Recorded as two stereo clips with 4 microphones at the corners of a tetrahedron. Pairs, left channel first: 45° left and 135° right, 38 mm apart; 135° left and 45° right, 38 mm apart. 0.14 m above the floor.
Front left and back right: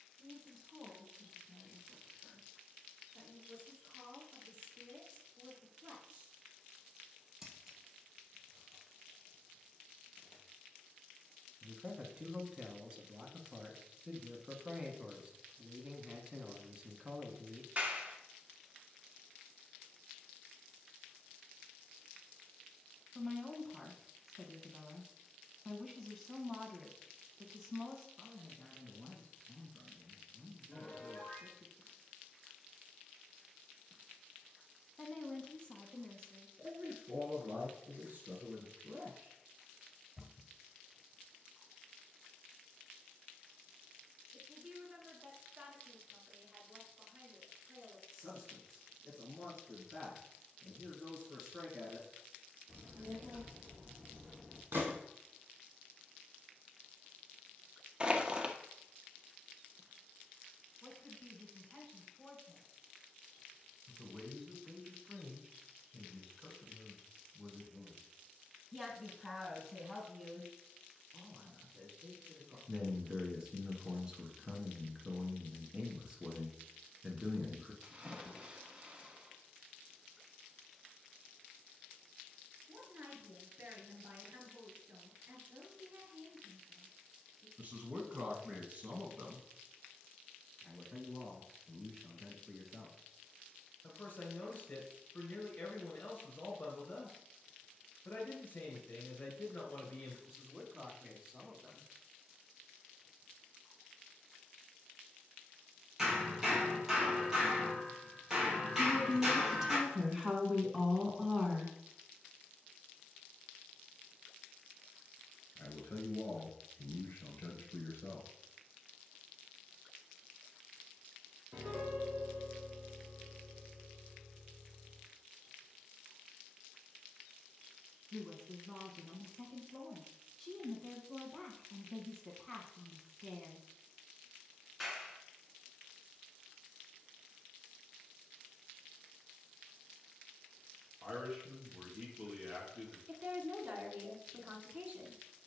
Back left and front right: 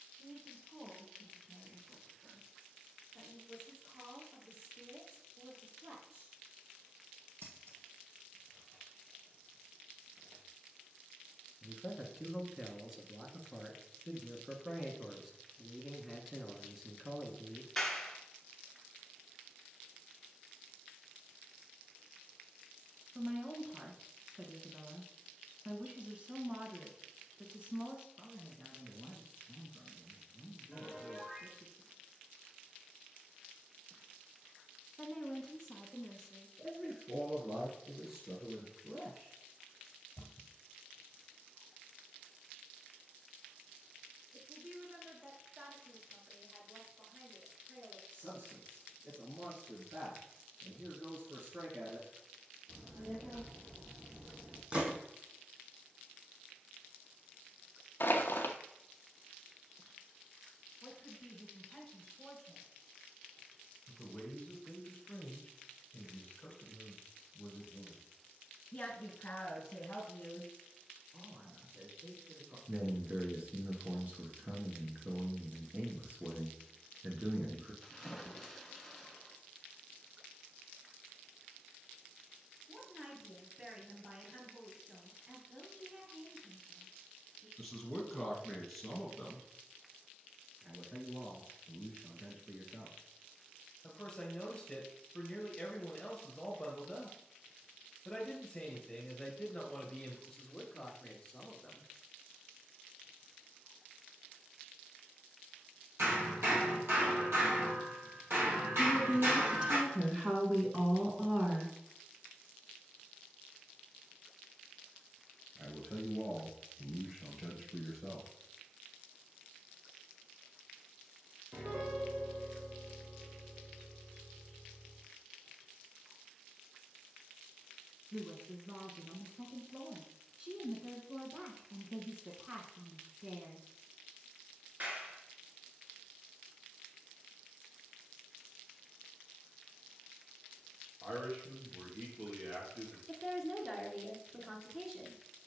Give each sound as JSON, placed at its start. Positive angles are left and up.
{"t": 0.2, "sound": "a woman speaking", "azimuth_deg": -25, "distance_m": 2.0}
{"t": 3.5, "sound": "a woman speaking", "azimuth_deg": -70, "distance_m": 3.5}
{"t": 7.4, "sound": "scissors", "azimuth_deg": -55, "distance_m": 1.4}
{"t": 11.6, "sound": "a man speaking", "azimuth_deg": -115, "distance_m": 1.1}
{"t": 17.8, "sound": "a clap", "azimuth_deg": -150, "distance_m": 1.0}
{"t": 23.1, "sound": "a woman speaking", "azimuth_deg": -45, "distance_m": 1.2}
{"t": 28.2, "sound": "a man speaking", "azimuth_deg": -30, "distance_m": 1.8}
{"t": 30.7, "sound": "a piano", "azimuth_deg": 15, "distance_m": 3.0}
{"t": 35.0, "sound": "a woman speaking", "azimuth_deg": 50, "distance_m": 1.1}
{"t": 36.6, "sound": "a man speaking", "azimuth_deg": -115, "distance_m": 2.0}
{"t": 40.2, "sound": "a cupboard door", "azimuth_deg": 140, "distance_m": 1.4}
{"t": 44.3, "sound": "a woman speaking", "azimuth_deg": -80, "distance_m": 1.8}
{"t": 48.1, "sound": "a man speaking", "azimuth_deg": -40, "distance_m": 2.5}
{"t": 52.7, "sound": "a child speaking", "azimuth_deg": -80, "distance_m": 3.0}
{"t": 54.7, "sound": "a gunshot", "azimuth_deg": -105, "distance_m": 2.0}
{"t": 58.0, "sound": "crushing", "azimuth_deg": 160, "distance_m": 0.7}
{"t": 60.8, "sound": "a woman speaking", "azimuth_deg": 60, "distance_m": 1.7}
{"t": 63.9, "sound": "a man speaking", "azimuth_deg": 135, "distance_m": 1.8}
{"t": 68.7, "sound": "a woman speaking", "azimuth_deg": 140, "distance_m": 2.0}
{"t": 71.1, "sound": "a man speaking", "azimuth_deg": -80, "distance_m": 2.5}
{"t": 72.7, "sound": "a man speaking", "azimuth_deg": -65, "distance_m": 1.4}
{"t": 77.8, "sound": "a splash", "azimuth_deg": -140, "distance_m": 0.9}
{"t": 82.7, "sound": "a woman speaking", "azimuth_deg": -105, "distance_m": 2.0}
{"t": 87.6, "sound": "a man speaking", "azimuth_deg": -140, "distance_m": 1.8}
{"t": 90.6, "sound": "a man speaking", "azimuth_deg": -25, "distance_m": 1.8}
{"t": 93.8, "sound": "a man speaking", "azimuth_deg": 50, "distance_m": 1.5}
{"t": 100.3, "sound": "a man speaking", "azimuth_deg": -175, "distance_m": 1.3}
{"t": 106.0, "sound": "hammering", "azimuth_deg": -55, "distance_m": 3.0}
{"t": 108.8, "sound": "a woman speaking", "azimuth_deg": -55, "distance_m": 1.4}
{"t": 115.5, "sound": "a man speaking", "azimuth_deg": 30, "distance_m": 2.5}
{"t": 121.5, "sound": "a piano", "azimuth_deg": -90, "distance_m": 3.0}
{"t": 128.1, "sound": "a woman speaking", "azimuth_deg": -35, "distance_m": 1.1}
{"t": 134.8, "sound": "a clap", "azimuth_deg": -50, "distance_m": 1.3}
{"t": 141.0, "sound": "a man speaking", "azimuth_deg": -60, "distance_m": 2.0}
{"t": 143.1, "sound": "a woman speaking", "azimuth_deg": -115, "distance_m": 1.3}